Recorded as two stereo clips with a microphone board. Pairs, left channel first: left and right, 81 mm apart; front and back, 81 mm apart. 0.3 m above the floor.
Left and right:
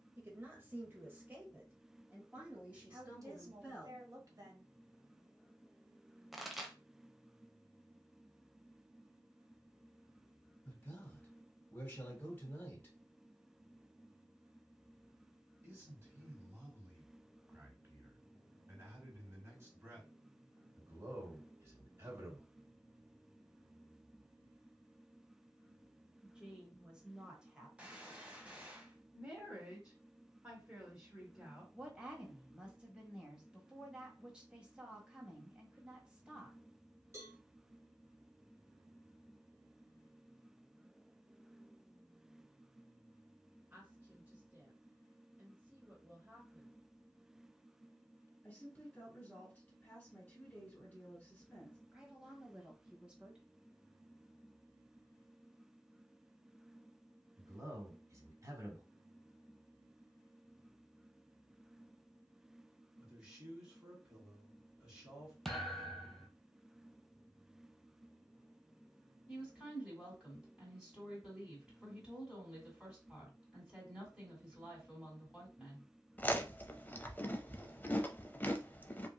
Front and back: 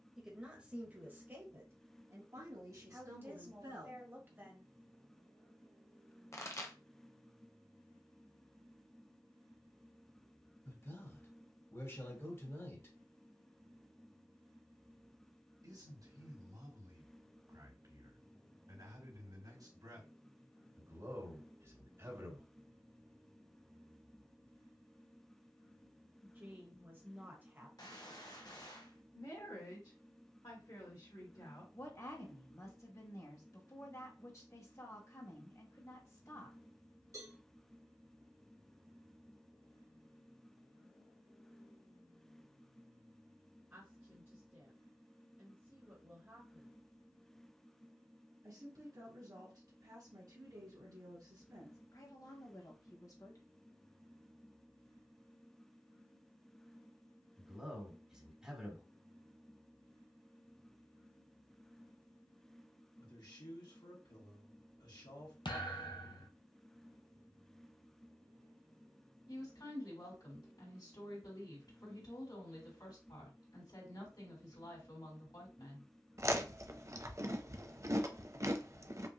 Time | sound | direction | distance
0.2 | a woman speaking | 100° right | 1.3 m
2.9 | a woman speaking | 120° right | 2.0 m
6.3 | a pop | straight ahead | 0.8 m
10.7 | a man speaking | 35° left | 2 m
15.6 | a man speaking | 145° right | 3 m
20.8 | a man speaking | 140° right | 2.5 m
26.2 | a woman speaking | 155° right | 1.1 m
27.8 | a gunshot | 15° right | 1.1 m
29.1 | a woman speaking | 20° right | 2.5 m
31.7 | a woman speaking | 15° right | 1.6 m
37.1 | a cowbell | 140° right | 2.5 m
43.7 | a woman speaking | 140° right | 1.4 m
48.4 | a woman speaking | 160° left | 2.5 m
51.9 | a woman speaking | 15° right | 1.4 m
57.4 | a man speaking | 100° right | 2.0 m
63.0 | a man speaking | 10° right | 2 m
65.5 | a thud | 5° left | 0.8 m
69.3 | a woman speaking | 10° right | 2.5 m
76.2 | chewing | 150° left | 0.5 m